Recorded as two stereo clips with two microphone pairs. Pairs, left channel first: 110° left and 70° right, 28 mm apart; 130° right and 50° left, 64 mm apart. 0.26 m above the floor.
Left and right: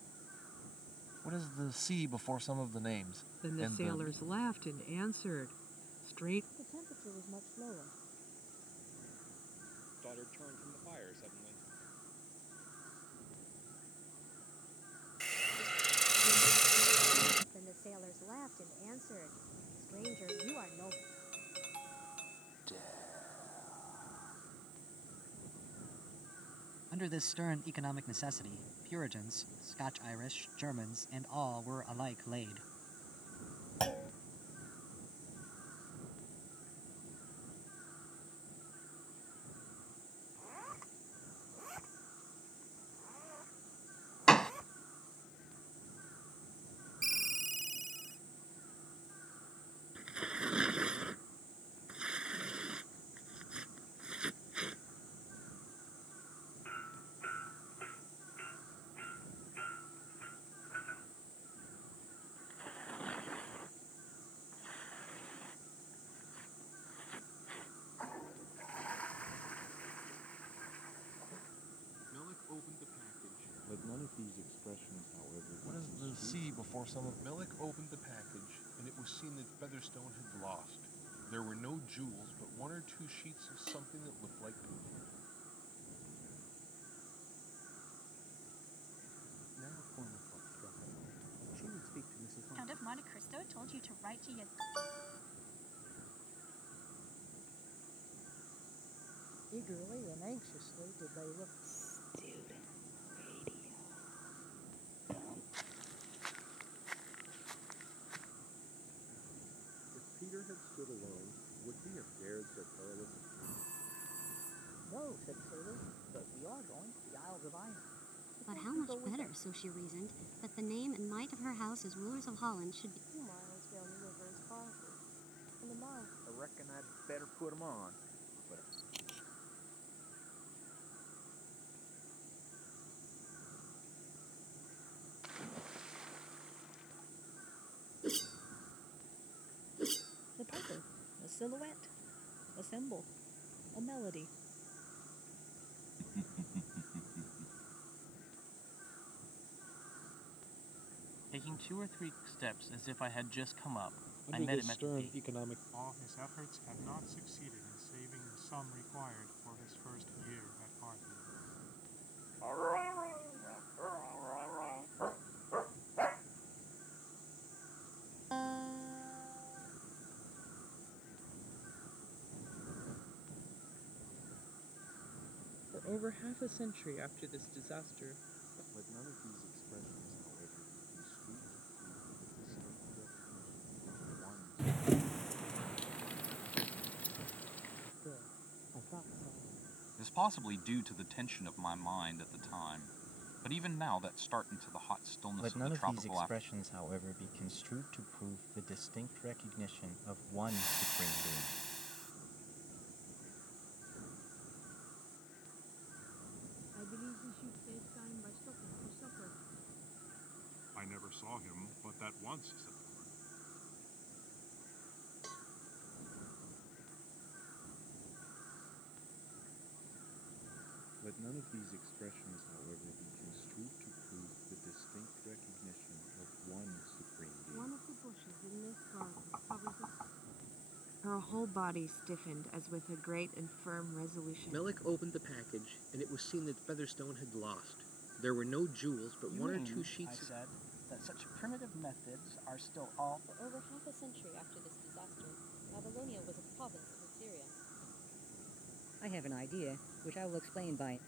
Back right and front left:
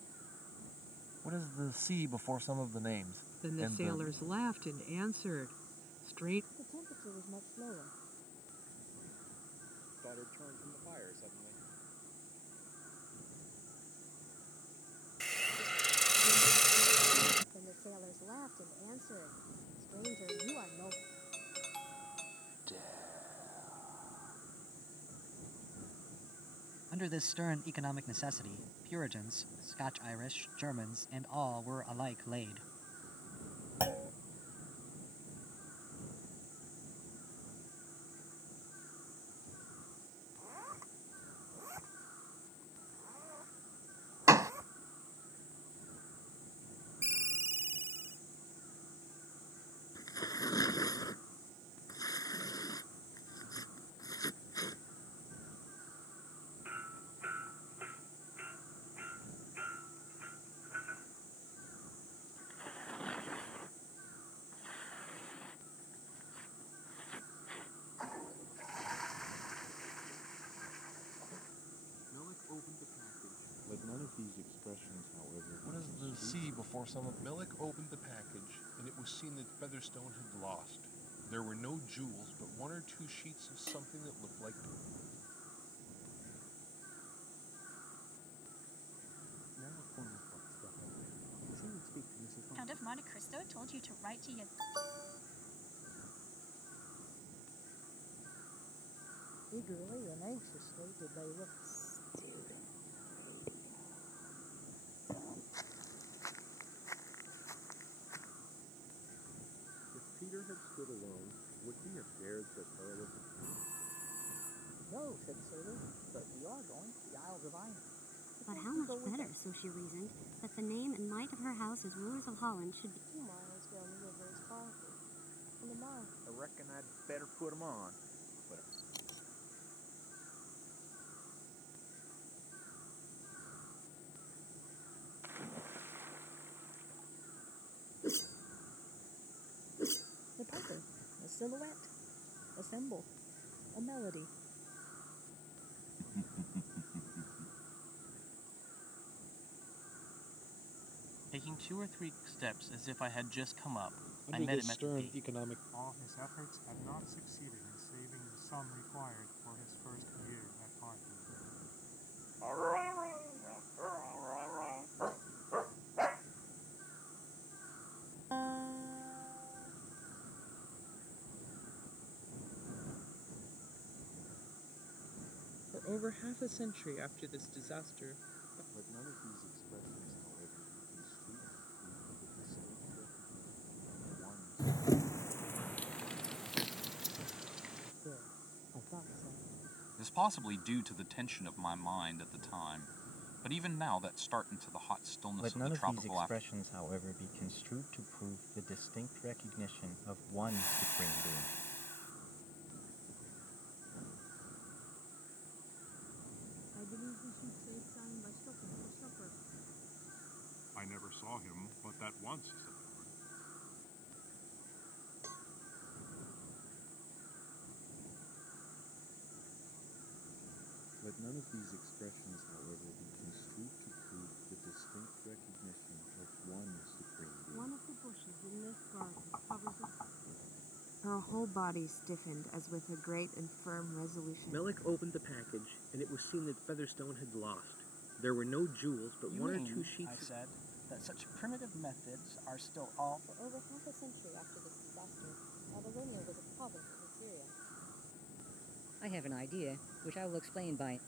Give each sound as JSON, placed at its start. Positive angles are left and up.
{"t": 1.2, "sound": "a man speaking", "azimuth_deg": 35}
{"t": 3.4, "sound": "a woman speaking", "azimuth_deg": 110}
{"t": 6.5, "sound": "a woman speaking", "azimuth_deg": -135}
{"t": 10.0, "sound": "a man speaking", "azimuth_deg": 10}
{"t": 15.2, "sound": "a hiss", "azimuth_deg": 150}
{"t": 17.5, "sound": "a woman speaking", "azimuth_deg": 30}
{"t": 20.0, "sound": "a doorbell", "azimuth_deg": -50}
{"t": 22.7, "sound": "whispering", "azimuth_deg": 110}
{"t": 26.9, "sound": "a man speaking", "azimuth_deg": -25}
{"t": 33.8, "sound": "a clunk", "azimuth_deg": 60}
{"t": 40.4, "sound": "a zipper", "azimuth_deg": 5}
{"t": 44.3, "sound": "a gunshot", "azimuth_deg": 50}
{"t": 47.0, "sound": "a ringtone", "azimuth_deg": 15}
{"t": 50.0, "sound": "tearing paper", "azimuth_deg": -125}
{"t": 56.6, "sound": "hammering", "azimuth_deg": 110}
{"t": 62.4, "sound": "tearing paper", "azimuth_deg": 150}
{"t": 68.0, "sound": "a toilet flushing", "azimuth_deg": 140}
{"t": 72.1, "sound": "a man speaking", "azimuth_deg": -135}
{"t": 73.7, "sound": "a man speaking", "azimuth_deg": 110}
{"t": 75.7, "sound": "a man speaking", "azimuth_deg": 150}
{"t": 77.2, "sound": "a man speaking", "azimuth_deg": -50}
{"t": 83.7, "sound": "dishes clattering", "azimuth_deg": -15}
{"t": 89.6, "sound": "a man speaking", "azimuth_deg": -160}
{"t": 92.5, "sound": "a woman speaking", "azimuth_deg": -45}
{"t": 94.6, "sound": "an alarm", "azimuth_deg": 45}
{"t": 99.5, "sound": "a man speaking", "azimuth_deg": -170}
{"t": 101.6, "sound": "whispering", "azimuth_deg": -160}
{"t": 105.5, "sound": "footsteps", "azimuth_deg": -165}
{"t": 109.9, "sound": "a man speaking", "azimuth_deg": -75}
{"t": 113.4, "sound": "a phone ringing", "azimuth_deg": 105}
{"t": 114.8, "sound": "a man speaking", "azimuth_deg": 85}
{"t": 118.5, "sound": "a woman speaking", "azimuth_deg": 175}
{"t": 123.1, "sound": "a woman speaking", "azimuth_deg": 75}
{"t": 126.3, "sound": "a man speaking", "azimuth_deg": 125}
{"t": 128.7, "sound": "a camera shutter", "azimuth_deg": -150}
{"t": 135.2, "sound": "a splash", "azimuth_deg": -10}
{"t": 138.0, "sound": "a whoosh", "azimuth_deg": -175}
{"t": 140.4, "sound": "a woman speaking", "azimuth_deg": 10}
{"t": 146.0, "sound": "laughter", "azimuth_deg": -165}
{"t": 151.3, "sound": "a man speaking", "azimuth_deg": 125}
{"t": 154.3, "sound": "a man speaking", "azimuth_deg": 145}
{"t": 155.7, "sound": "a man speaking", "azimuth_deg": -145}
{"t": 162.4, "sound": "a dog barking", "azimuth_deg": 130}
{"t": 168.3, "sound": "a guitar", "azimuth_deg": -10}
{"t": 174.0, "sound": "a thud", "azimuth_deg": 65}
{"t": 175.7, "sound": "a woman speaking", "azimuth_deg": -35}
{"t": 178.7, "sound": "a man speaking", "azimuth_deg": -130}
{"t": 184.6, "sound": "running footsteps", "azimuth_deg": -150}
{"t": 188.0, "sound": "a woman speaking", "azimuth_deg": 80}
{"t": 190.0, "sound": "a man speaking", "azimuth_deg": 130}
{"t": 195.4, "sound": "a man speaking", "azimuth_deg": -120}
{"t": 200.5, "sound": "frying", "azimuth_deg": -175}
{"t": 206.8, "sound": "a woman speaking", "azimuth_deg": -115}
{"t": 210.8, "sound": "a man speaking", "azimuth_deg": -80}
{"t": 215.2, "sound": "a cowbell", "azimuth_deg": 15}
{"t": 221.0, "sound": "a man speaking", "azimuth_deg": -120}
{"t": 227.5, "sound": "a woman speaking", "azimuth_deg": -30}
{"t": 229.0, "sound": "knocking", "azimuth_deg": -110}
{"t": 231.0, "sound": "a woman speaking", "azimuth_deg": -110}
{"t": 234.5, "sound": "a man speaking", "azimuth_deg": 175}
{"t": 239.3, "sound": "a man speaking", "azimuth_deg": 145}
{"t": 243.3, "sound": "a woman speaking", "azimuth_deg": 15}
{"t": 249.0, "sound": "a man speaking", "azimuth_deg": 140}